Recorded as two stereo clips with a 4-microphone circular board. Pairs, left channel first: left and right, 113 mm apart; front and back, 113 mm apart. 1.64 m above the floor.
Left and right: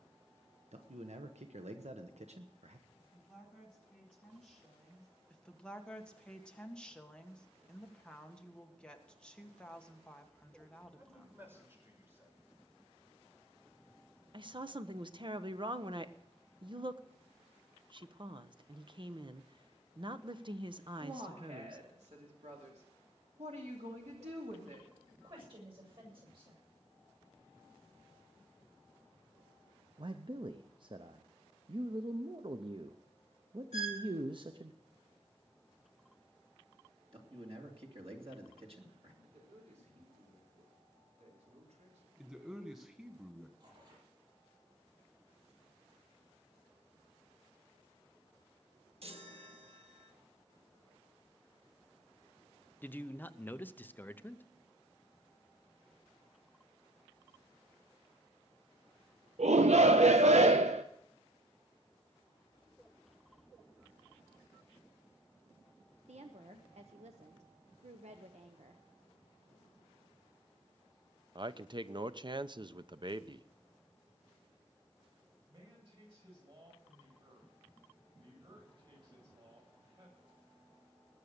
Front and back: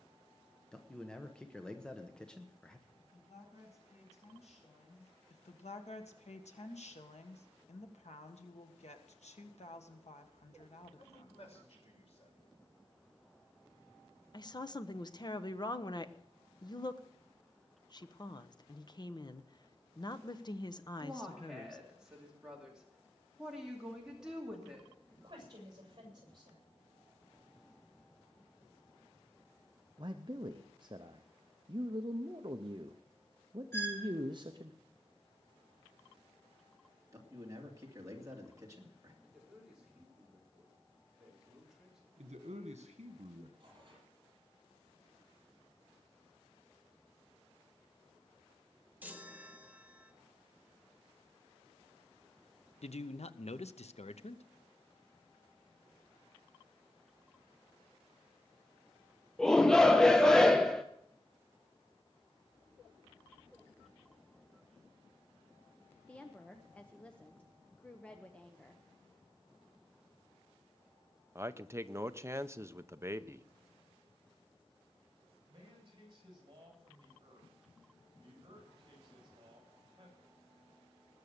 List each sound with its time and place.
0.7 s a man speaking: 80° right, 1.1 m
3.0 s a woman speaking: 10° left, 8 m
5.3 s a woman speaking: 10° left, 1.8 m
11.0 s a man speaking: 20° right, 6 m
14.3 s a woman speaking: 50° right, 0.9 m
21.0 s a woman speaking: 95° right, 2.5 m
25.1 s a woman speaking: 125° right, 7 m
30.0 s a man speaking: 135° right, 0.6 m
33.7 s a squeak: 65° right, 2.5 m
37.1 s a man speaking: 120° right, 2.5 m
39.2 s a man speaking: 95° right, 5.5 m
42.2 s a man speaking: 165° right, 1.6 m
43.6 s tearing paper: 135° right, 8.5 m
49.0 s a chime: 105° right, 1.2 m
52.8 s a man speaking: 15° left, 0.7 m
59.4 s a shout: 85° right, 0.6 m
66.1 s a woman speaking: 80° right, 1.0 m
71.3 s a man speaking: 120° right, 0.6 m
75.5 s a man speaking: 125° right, 9.5 m